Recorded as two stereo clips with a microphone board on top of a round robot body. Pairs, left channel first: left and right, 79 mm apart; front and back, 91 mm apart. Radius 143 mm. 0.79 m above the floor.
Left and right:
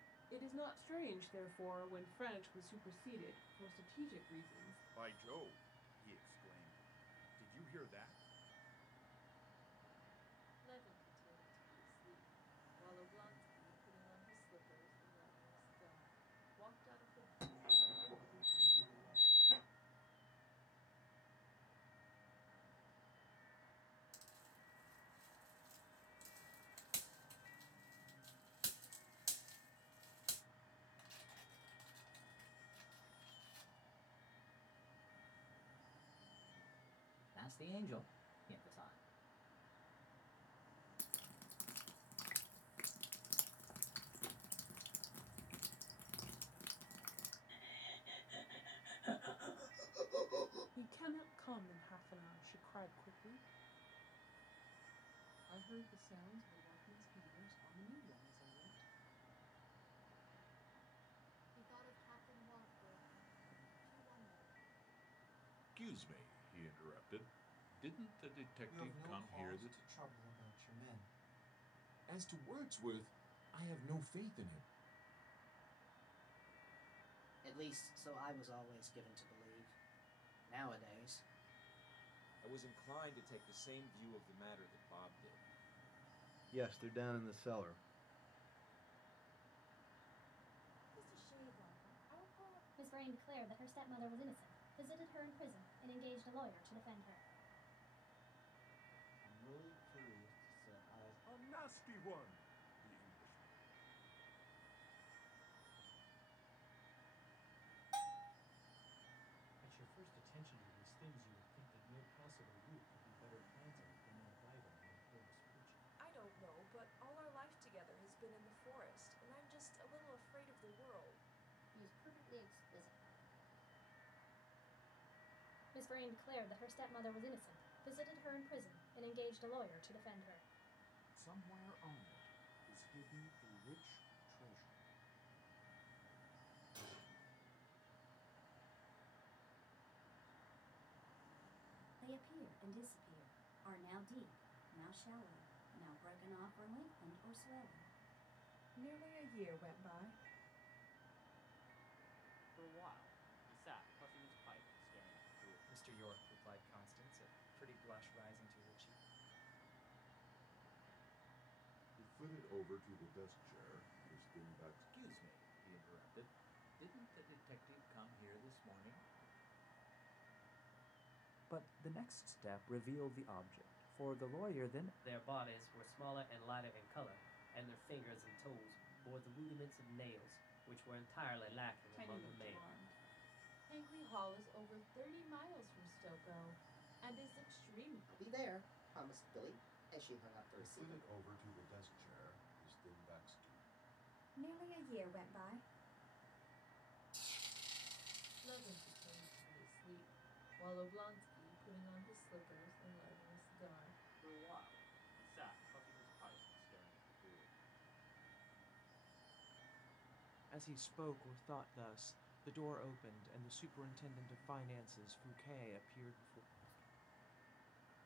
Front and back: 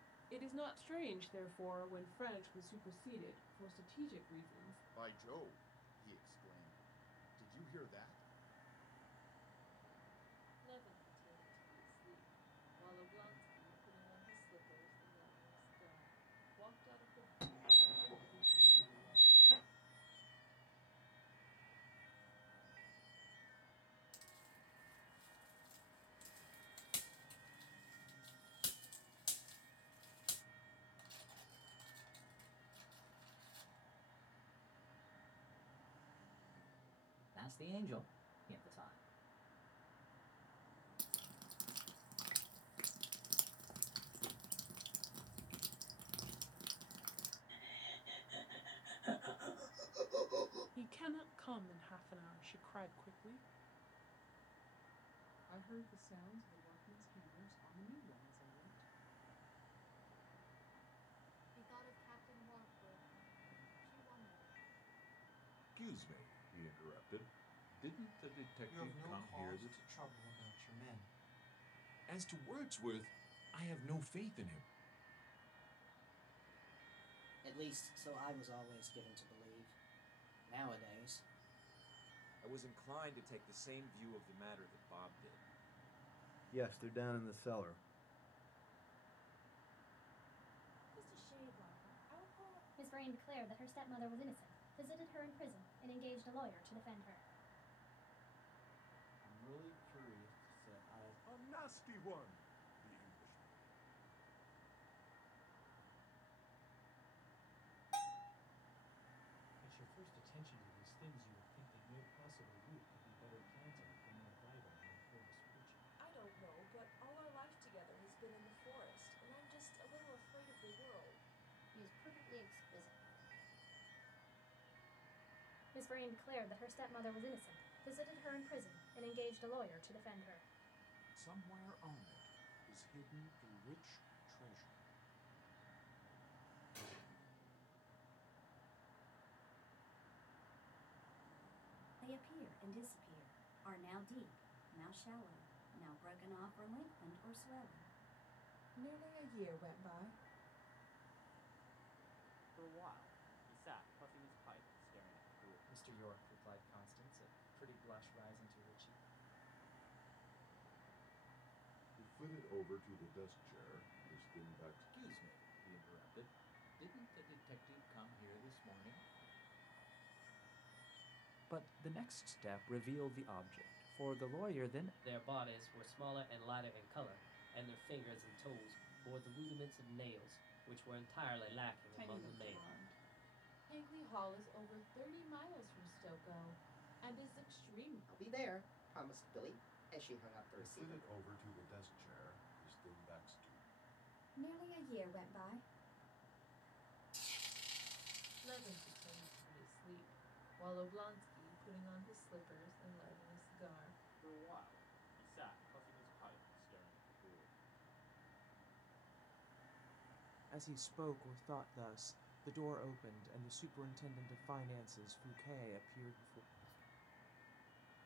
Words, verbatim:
It is not strange, therefore, when French was superseded, for strategic reasons. By Jove, he exclaimed. Did you hear that? Levin continued to be asleep, while Oblonsky, putting on his slippers and lighting a cigar, walked out of the room. That's the angel, he emphasized. He cannot come in half an hour, she cried quickly. I heard the sounds of the workmen's hammers on the new one as I went. He thought of Captain Warkworth. She wondered. Excuse me, he interrupted. Didn't the detective no come here that... to trouble about your men. As to Wordsworth, I have no faith in him. At least, so I was always given to believe. Nowadays. I was inclined to take the same view of the matter that Bob did. Yes, they're down in the cellar. Mister Shaver, how far... Miss Vrain declared that her stepmother was innocent, visited her in prison, and engaged a lawyer to defend her. I'm really curious to say I... A nasty one, the Englishman. At your first attention to these things, you would think that no possible root could be better planted than that Bible in Horace Virgin. I don't know, but all our life together has been in the forest, and I'm just a little afraid of the world. It was perfectly exquisite. Miss Vrain declared that her stepmother was innocent, visited her in prison, and engaged a lawyer to defend her. Somewhere on it is hidden a rich treasure. They appear and disappear, are now deep, now shallow, now broken off or lengthened or swelling. Nearly a year went by. For a while, he sat, puffing his pipe and staring at the pool. Mister York, replied Constance, a pretty blush rising to her cheek. He flitted over to the desk chair, his thin back... Excuse me, he interrupted. Didn't the detective come here this morning? But the next step revealed the object, for the lawyer then... Their bodies were smaller and lighter in color, and their fingers and toes bore the rudiments of nails, which were entirely lacking among the men. Hinkley Hall is over thirty miles from Stokoe, and is extreme. I'll be there, promised Billy, as she hung up the receiver. He flitted over to the desk chair, his thin back stool. Nearly a year went by. Levin pretended to be asleep, while Oblonsky, putting on his slippers and lighting a cigar. For a while, he sat, puffing his pipe and staring at the pool. As he spoke or thought thus, the door opened, and the superintendent of finances, Fouquet, appeared before...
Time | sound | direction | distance
0.3 | a woman speaking | 100° left | 1.2 m
5.0 | a man speaking | 30° right | 0.7 m
10.6 | a woman speaking | 175° right | 1.4 m
17.4 | a fire alarm | 60° right | 1.7 m
24.1 | a pop | 40° right | 1.8 m
31.0 | tearing paper | 165° right | 1.8 m
37.4 | a man speaking | 140° left | 1.0 m
41.0 | dripping | 155° left | 0.7 m
47.5 | laughter | 145° left | 1.2 m
50.8 | a woman speaking | 100° left | 0.9 m
55.5 | a woman speaking | 55° right | 1.3 m
61.5 | a woman speaking | 70° right | 2 m
65.8 | a man speaking | 5° left | 0.8 m
68.7 | a man speaking | 75° right | 2 m
72.1 | a man speaking | 85° right | 0.9 m
77.4 | a man speaking | 170° right | 1.2 m
82.4 | a man speaking | 130° left | 0.8 m
86.5 | a man speaking | 30° right | 0.6 m
91.0 | a woman speaking | 130° left | 1.4 m
92.8 | a woman speaking | 75° right | 2 m
99.2 | a man speaking | 115° left | 1.6 m
101.3 | a man speaking | 45° left | 0.8 m
107.9 | a bell | 50° right | 1.8 m
109.6 | a man speaking | 35° right | 1.9 m
116.0 | a woman speaking | straight ahead | 1.3 m
121.7 | a woman speaking | 80° right | 2 m
125.7 | a woman speaking | 60° left | 1.0 m
131.2 | a woman speaking | 95° left | 0.9 m
136.8 | a gunshot | 70° right | 2 m
142.0 | a woman speaking | 70° right | 2 m
148.8 | a woman speaking | 155° right | 1.6 m
152.6 | a man speaking | 175° left | 0.6 m
155.7 | a man speaking | straight ahead | 1.4 m
162.0 | a man speaking | 50° right | 1.0 m
164.9 | a man speaking | 40° right | 0.9 m
171.5 | a man speaking | 90° left | 0.6 m
175.0 | a man speaking | 150° left | 1.0 m
181.9 | a woman speaking | 175° right | 1.3 m
183.7 | a woman speaking | 40° right | 1.9 m
188.1 | a man speaking | 75° right | 1.8 m
190.6 | a man speaking | 70° right | 2 m
194.4 | a woman speaking | 35° right | 1.7 m
197.1 | frying | 75° right | 2 m
198.4 | a woman speaking | 100° left | 1.6 m
204.2 | a man speaking | 10° right | 2 m
210.5 | a woman speaking | 165° left | 0.5 m
216.5 | whispering | 40° left | 0.8 m